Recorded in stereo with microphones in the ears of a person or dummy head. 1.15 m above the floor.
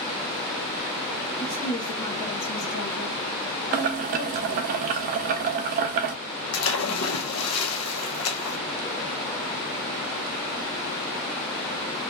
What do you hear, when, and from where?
1.4 s a woman speaking: 5° left (ahead or behind), 0.8 m; by 4.7 s 70° left (ahead or behind), 2.0 m
3.7 s boiling: 50° right (ahead or behind), 0.5 m
6.5 s a splash: 75° left (ahead or behind), 0.8 m